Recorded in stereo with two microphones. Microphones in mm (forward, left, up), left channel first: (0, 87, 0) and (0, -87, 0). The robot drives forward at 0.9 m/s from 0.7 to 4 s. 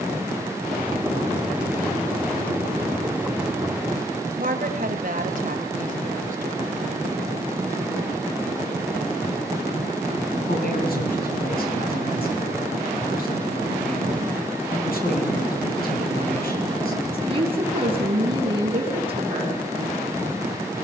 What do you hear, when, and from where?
4.4 s a woman speaking: 55° right (ahead or behind), 2.5 m
10.5 s a woman speaking: 65° left (ahead or behind), 4 m
17.3 s a woman speaking: 35° right (ahead or behind), 5.5 m